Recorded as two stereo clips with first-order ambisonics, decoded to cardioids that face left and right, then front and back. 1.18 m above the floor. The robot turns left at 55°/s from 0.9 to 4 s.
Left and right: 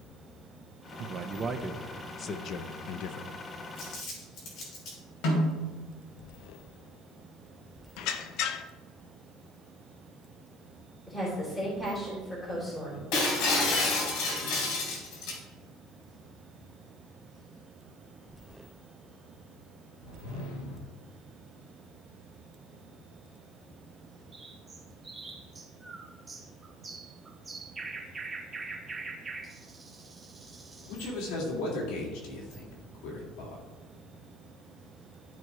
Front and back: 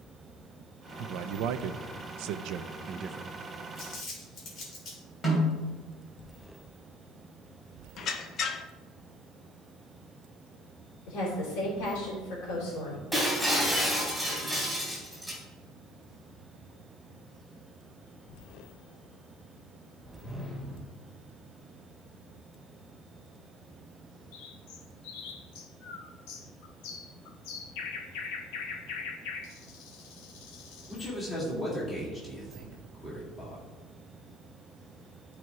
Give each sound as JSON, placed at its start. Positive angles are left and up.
{"t": 1.0, "sound": "a man speaking", "azimuth_deg": -135, "distance_m": 0.6}
{"t": 3.8, "sound": "crumpling", "azimuth_deg": 60, "distance_m": 3.5}
{"t": 5.2, "sound": "a snare drum", "azimuth_deg": 75, "distance_m": 3.0}
{"t": 8.0, "sound": "a squeak", "azimuth_deg": 55, "distance_m": 0.5}
{"t": 11.1, "sound": "a woman speaking", "azimuth_deg": 10, "distance_m": 3.5}
{"t": 13.1, "sound": "breaking glass", "azimuth_deg": 85, "distance_m": 2.5}
{"t": 20.0, "sound": "a whoosh", "azimuth_deg": 80, "distance_m": 0.9}
{"t": 24.3, "sound": "a bird", "azimuth_deg": -10, "distance_m": 1.1}
{"t": 30.9, "sound": "a man speaking", "azimuth_deg": 75, "distance_m": 2.0}